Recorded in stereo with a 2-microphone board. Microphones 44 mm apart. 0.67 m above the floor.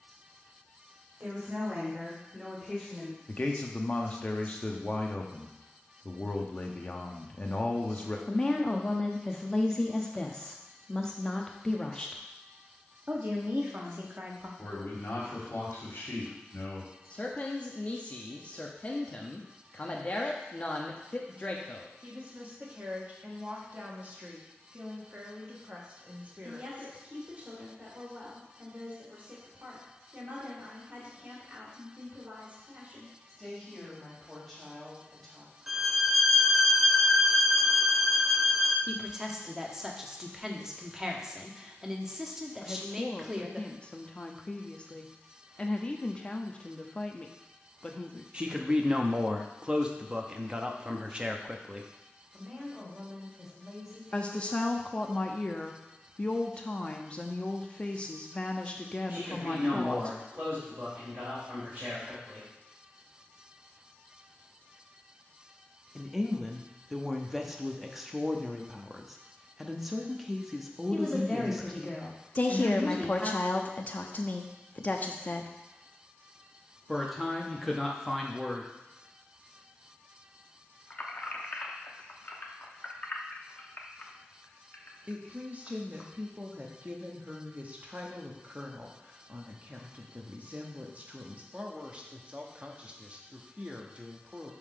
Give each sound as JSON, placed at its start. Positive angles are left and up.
{"t": 1.2, "sound": "a woman speaking", "side_deg": -50, "distance_m": 2.5}
{"t": 3.3, "sound": "a man speaking", "side_deg": 30, "distance_m": 0.8}
{"t": 8.3, "sound": "a woman speaking", "side_deg": 20, "distance_m": 0.8}
{"t": 13.1, "sound": "a woman speaking", "side_deg": -45, "distance_m": 1.1}
{"t": 14.6, "sound": "a man speaking", "side_deg": 60, "distance_m": 1.8}
{"t": 17.1, "sound": "a man speaking", "side_deg": 30, "distance_m": 0.6}
{"t": 22.0, "sound": "a woman speaking", "side_deg": -35, "distance_m": 1.3}
{"t": 26.4, "sound": "a woman speaking", "side_deg": -30, "distance_m": 2.0}
{"t": 33.3, "sound": "a woman speaking", "side_deg": -5, "distance_m": 2.5}
{"t": 35.7, "sound": "a violin", "side_deg": -5, "distance_m": 0.6}
{"t": 38.9, "sound": "a woman speaking", "side_deg": -10, "distance_m": 0.9}
{"t": 42.6, "sound": "a woman speaking", "side_deg": 25, "distance_m": 0.6}
{"t": 48.3, "sound": "a man speaking", "side_deg": -20, "distance_m": 0.6}
{"t": 52.3, "sound": "a woman speaking", "side_deg": -5, "distance_m": 1.8}
{"t": 54.1, "sound": "a woman speaking", "side_deg": 30, "distance_m": 0.6}
{"t": 59.1, "sound": "a man speaking", "side_deg": -40, "distance_m": 3.0}
{"t": 66.0, "sound": "a woman speaking", "side_deg": -5, "distance_m": 0.6}
{"t": 70.9, "sound": "a woman speaking", "side_deg": 15, "distance_m": 0.9}
{"t": 72.3, "sound": "a woman speaking", "side_deg": 40, "distance_m": 0.6}
{"t": 76.9, "sound": "a man speaking", "side_deg": 5, "distance_m": 0.6}
{"t": 80.9, "sound": "keys jangling", "side_deg": 45, "distance_m": 0.8}
{"t": 85.1, "sound": "a woman speaking", "side_deg": -30, "distance_m": 0.8}
{"t": 91.5, "sound": "a man speaking", "side_deg": -25, "distance_m": 0.8}